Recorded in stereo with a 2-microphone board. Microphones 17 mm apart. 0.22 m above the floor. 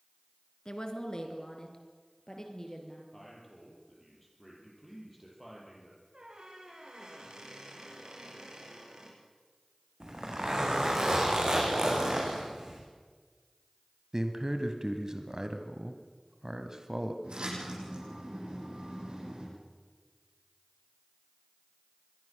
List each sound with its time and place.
0.7 s a woman speaking: 50° left (ahead or behind), 2.5 m; by 3.0 s 30° left (ahead or behind), 5 m
3.1 s a man speaking: 5° left (ahead or behind), 8.5 m
6.1 s a squeak: 60° right (ahead or behind), 6 m
10.0 s a zipper: 45° right (ahead or behind), 5.5 m
14.1 s a man speaking: 30° right (ahead or behind), 1.4 m
17.2 s a splash: 60° right (ahead or behind), 8 m